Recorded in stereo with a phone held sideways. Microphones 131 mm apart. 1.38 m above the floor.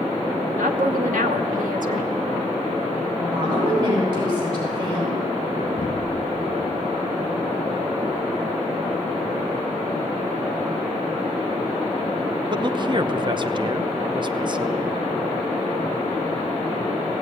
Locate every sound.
0.6 s a woman speaking: 90° right, 2.5 m
3.2 s a woman speaking: 35° right (ahead or behind), 7 m
5.6 s an explosion: 75° left (ahead or behind), 0.8 m
12.5 s a man speaking: 35° right (ahead or behind), 1.0 m